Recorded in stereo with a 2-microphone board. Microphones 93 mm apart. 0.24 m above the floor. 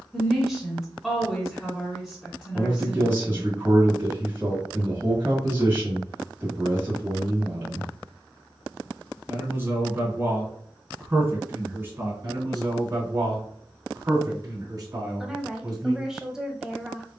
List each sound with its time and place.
0.1 s a woman speaking: 10° left (ahead or behind), 1.4 m
2.5 s a man speaking: 25° right (ahead or behind), 1.6 m
9.3 s a man speaking: 25° right (ahead or behind), 1.6 m
12.2 s a man speaking: 40° right (ahead or behind), 2.0 m
15.2 s a woman speaking: 5° right (ahead or behind), 1.0 m